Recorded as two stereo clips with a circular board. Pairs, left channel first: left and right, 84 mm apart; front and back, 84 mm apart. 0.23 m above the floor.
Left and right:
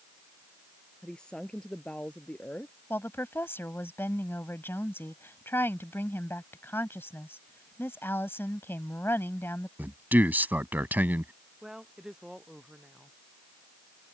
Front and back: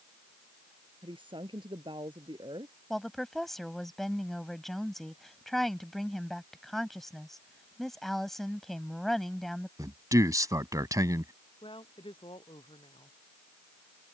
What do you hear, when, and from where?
1.0 s a woman speaking: 170° left; by 2.8 s 160° left
2.9 s a woman speaking: 85° left
9.8 s a man speaking: 150° right
11.6 s a woman speaking: 5° right